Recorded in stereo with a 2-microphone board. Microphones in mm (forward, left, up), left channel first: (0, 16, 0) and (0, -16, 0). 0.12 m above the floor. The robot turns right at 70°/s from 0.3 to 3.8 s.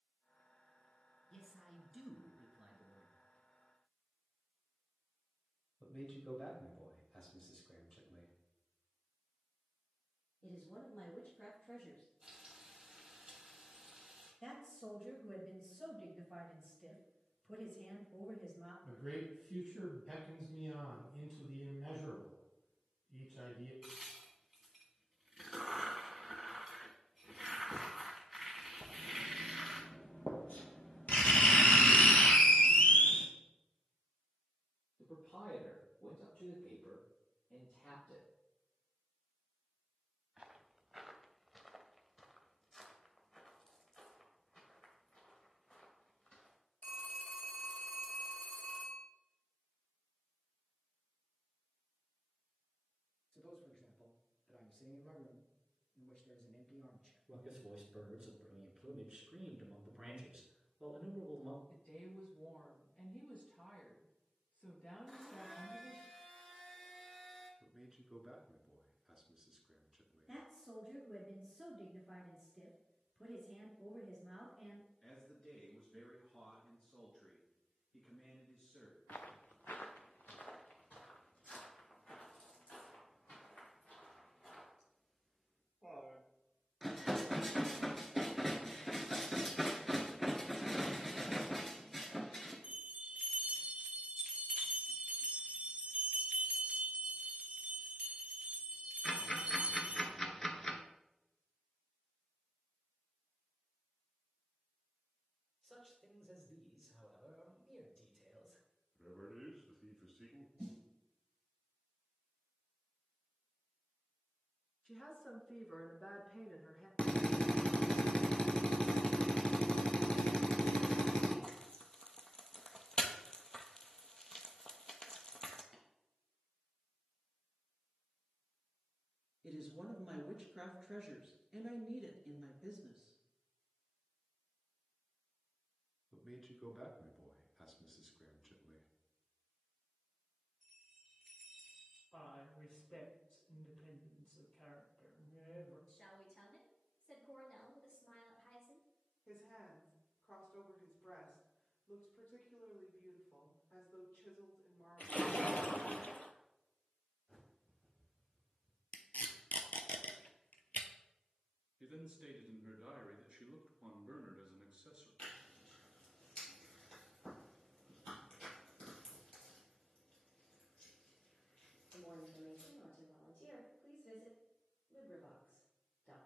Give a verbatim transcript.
Yes, I do, replied the Lord. What made you go back, my boy? Asked Missus Graham gently. It is one of my witchcraft treasures. That soldier, who had been so dignified and stiff, put his hand over his mouth. A great future beckons me on into the immeasurable. Each idea... The proprietor went up to the paper and tapped it. Suppose, for example, that I am sitting in my room in which there is an empty armchair. Raucous-voiced birds of brilliant plumage screamed among the branches, while innumerable monkeys... The day was warm, and he was tired, so down he sat under the... What made you go back, my boy? Asked Missus Graham gently. That soldier, who had been so dignified and stiff, put his hand over his mouth and... As the day was very hot and sultry, he commanded his servant. Such things as these, however, are mere details. Whatever it is the thief is seeking. She has some fever and a bad pain in her head. It is one of my witchcraft treasures, and I need it in my business. What made you go back, my boy? Asked Missus Graham gently. I respect independence of character. Never. Shall we tell him? Said Coronel with a smile at Hyacinth. His hands, crossed over his breast, looked particularly beautiful, as though chiseled in marble. He then stated in her diary that she looked upon Bernard as an accessory. For more information or to volunteer, please visit LibriVox.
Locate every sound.
1.3 s a man speaking: 155° left, 1.2 m; by 3.1 s 75° right, 1.2 m
5.8 s a man speaking: 35° left (ahead or behind), 2.5 m
10.4 s a woman speaking: 60° left (ahead or behind), 3 m
12.2 s frying: 25° right (ahead or behind), 1.9 m
14.4 s a woman speaking: 20° left (ahead or behind), 2.5 m
18.8 s a man speaking: 20° left (ahead or behind), 2.5 m
23.8 s a crack: 5° right (ahead or behind), 2.5 m
28.8 s writing: 60° left (ahead or behind), 1.4 m
35.0 s a man speaking: 55° left (ahead or behind), 3 m
40.4 s footsteps: 30° right (ahead or behind), 1.0 m; by 46.6 s 40° left (ahead or behind), 3.5 m
46.8 s a phone ringing: 50° left (ahead or behind), 1.4 m
53.3 s a man speaking: 35° left (ahead or behind), 1.9 m
57.3 s a man speaking: 25° right (ahead or behind), 1.7 m
61.7 s a woman speaking: 50° left (ahead or behind), 2.5 m
65.1 s a blender: 15° left (ahead or behind), 1.2 m
67.6 s a man speaking: 15° right (ahead or behind), 1.1 m
70.3 s a woman speaking: 15° left (ahead or behind), 1.3 m
75.0 s a man speaking: 25° left (ahead or behind), 1.7 m
79.1 s footsteps: 75° left (ahead or behind), 0.6 m; by 84.7 s 55° left (ahead or behind), 5.5 m
84.8 s laughter: 25° left (ahead or behind), 1.8 m
86.8 s dishes clattering: 15° left (ahead or behind), 1.2 m
92.6 s a bell: 40° right (ahead or behind), 1.1 m
99.0 s ticking: 20° left (ahead or behind), 0.7 m
105.6 s a man speaking: 5° left (ahead or behind), 2.5 m
109.0 s a man speaking: 10° left (ahead or behind), 1.1 m
110.6 s a snare drum: 35° left (ahead or behind), 2.5 m
114.8 s a woman speaking: 25° left (ahead or behind), 1.3 m
117.0 s a drill: 35° left (ahead or behind), 0.7 m
121.4 s frying: 25° left (ahead or behind), 0.7 m
125.7 s tapping: 5° left (ahead or behind), 2.0 m
129.4 s a woman speaking: 20° right (ahead or behind), 1.6 m
136.1 s a man speaking: 10° left (ahead or behind), 1.3 m
140.6 s a bell: 10° right (ahead or behind), 1.5 m
142.1 s a woman speaking: 35° left (ahead or behind), 3 m
145.9 s a woman speaking: 35° left (ahead or behind), 1.9 m
149.3 s a woman speaking: 65° left (ahead or behind), 3.5 m
155.0 s a splash: 55° left (ahead or behind), 0.6 m
157.3 s a bird: 75° left (ahead or behind), 3 m
158.9 s tape being pulled: 60° left (ahead or behind), 0.7 m
161.8 s a man speaking: 30° right (ahead or behind), 1.3 m
165.2 s tearing paper: 40° left (ahead or behind), 3.5 m
171.9 s a woman speaking: 65° left (ahead or behind), 2.5 m